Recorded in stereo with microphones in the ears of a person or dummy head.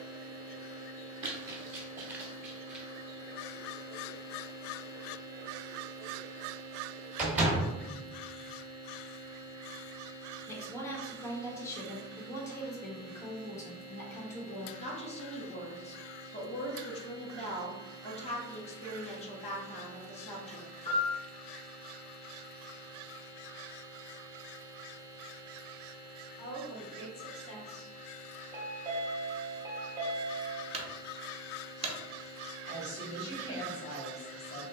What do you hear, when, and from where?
1.2 s running footsteps: 20° right (ahead or behind), 1.7 m; by 2.9 s 5° right (ahead or behind), 1.1 m
7.2 s a door slam: 10° right (ahead or behind), 1.3 m
10.5 s a woman speaking: 15° left (ahead or behind), 1.0 m
14.8 s a woman speaking: 30° left (ahead or behind), 0.8 m
20.9 s a piano: 35° left (ahead or behind), 1.3 m
26.4 s a woman speaking: 65° left (ahead or behind), 1.1 m
28.5 s a chime: 20° right (ahead or behind), 0.9 m
30.7 s a clunk: 35° right (ahead or behind), 0.7 m
32.7 s a woman speaking: 55° left (ahead or behind), 1.8 m